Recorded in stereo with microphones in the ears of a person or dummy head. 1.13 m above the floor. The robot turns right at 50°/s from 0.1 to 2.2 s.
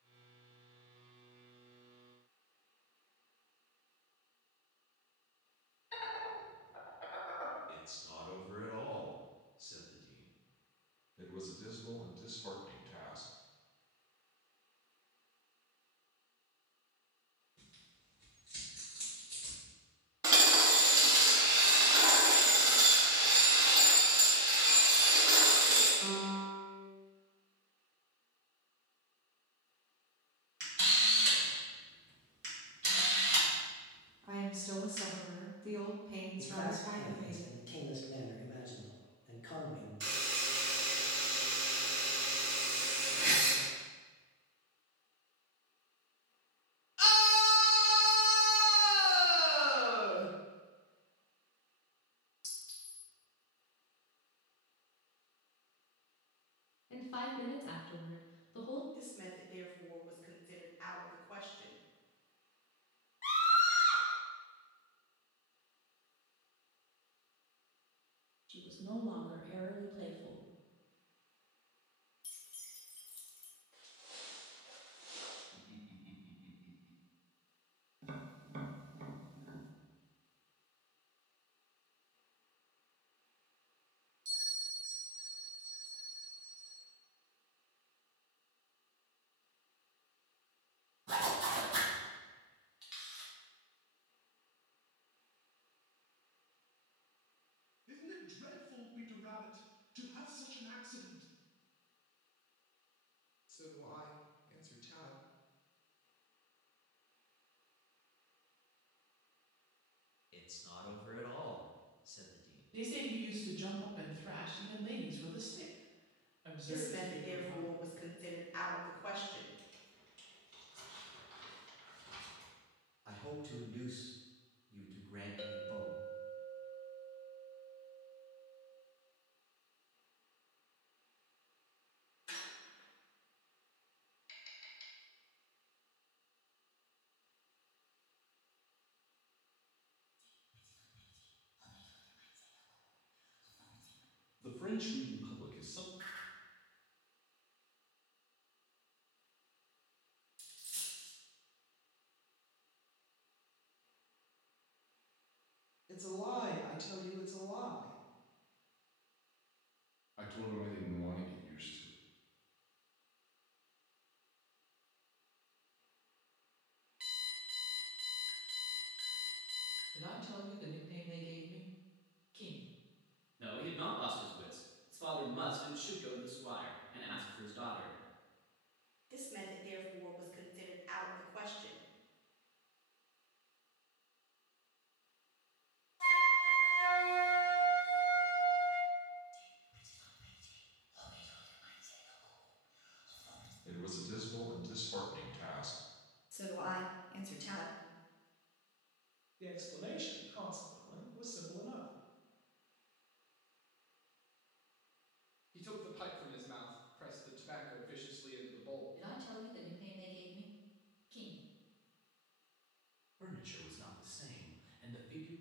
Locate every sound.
5.9 s laughter: 10° left (ahead or behind), 1.3 m
7.7 s a man speaking: 45° left (ahead or behind), 0.8 m
11.2 s a man speaking: 15° left (ahead or behind), 1.3 m
17.6 s tearing paper: 20° right (ahead or behind), 1.7 m
20.2 s hammering: 20° right (ahead or behind), 0.7 m
26.0 s a piano: centre (ahead or behind), 0.9 m
30.6 s a camera shutter: 65° right (ahead or behind), 2.0 m
34.2 s a woman speaking: 25° right (ahead or behind), 1.0 m
36.4 s a man speaking: 40° left (ahead or behind), 0.8 m
40.0 s a buzzer: 85° right, 1.6 m
47.0 s a scream: 60° left (ahead or behind), 0.7 m
52.4 s a clink: 10° left (ahead or behind), 0.9 m
56.9 s a woman speaking: 70° left (ahead or behind), 0.6 m
58.9 s a woman speaking: 10° left (ahead or behind), 1.2 m
63.2 s a scream: 35° left (ahead or behind), 0.6 m
68.5 s a woman speaking: 75° right (ahead or behind), 1.6 m
72.2 s keys jangling: 20° left (ahead or behind), 0.8 m
73.7 s footsteps: centre (ahead or behind), 1.4 m; by 75.4 s 45° right (ahead or behind), 2.0 m
75.5 s laughter: 40° right (ahead or behind), 1.7 m
78.0 s tapping: 45° right (ahead or behind), 0.7 m
84.2 s a bell: 60° right (ahead or behind), 0.8 m
91.1 s a zipper: 55° right (ahead or behind), 1.7 m
92.8 s a camera shutter: centre (ahead or behind), 0.9 m
97.9 s a man speaking: 60° right (ahead or behind), 1.8 m
103.5 s a woman speaking: 40° left (ahead or behind), 0.8 m
110.3 s a man speaking: 70° left (ahead or behind), 0.7 m
112.7 s a woman speaking: 35° right (ahead or behind), 1.3 m
116.7 s a woman speaking: 10° left (ahead or behind), 1.4 m
119.6 s crumpling: 70° right (ahead or behind), 1.9 m
123.0 s a man speaking: 60° right (ahead or behind), 1.5 m
125.4 s a clink: 40° right (ahead or behind), 1.8 m
132.3 s a squeak: 25° left (ahead or behind), 0.8 m
134.3 s tapping: 20° left (ahead or behind), 0.9 m
140.2 s whispering: 15° left (ahead or behind), 0.6 m
144.4 s a man speaking: 5° left (ahead or behind), 1.0 m
146.0 s a whoosh: 55° right (ahead or behind), 1.5 m
150.4 s a dropped coin: 50° right (ahead or behind), 1.5 m
155.9 s a woman speaking: 25° left (ahead or behind), 0.8 m
160.2 s a man speaking: 35° left (ahead or behind), 0.9 m
167.0 s an alarm clock: 10° right (ahead or behind), 0.7 m
169.9 s a woman speaking: 35° right (ahead or behind), 1.8 m
173.4 s a man speaking: 70° right (ahead or behind), 1.5 m
179.1 s a woman speaking: 45° right (ahead or behind), 1.0 m
186.0 s a flute: 25° left (ahead or behind), 0.7 m
189.3 s whispering: 15° left (ahead or behind), 0.7 m
193.7 s a man speaking: 45° left (ahead or behind), 0.8 m
196.3 s a woman speaking: 45° left (ahead or behind), 0.6 m
199.4 s a woman speaking: 55° right (ahead or behind), 1.1 m
205.5 s a man speaking: 5° left (ahead or behind), 1.0 m
208.9 s a woman speaking: 35° right (ahead or behind), 1.5 m
213.2 s a man speaking: 15° right (ahead or behind), 1.6 m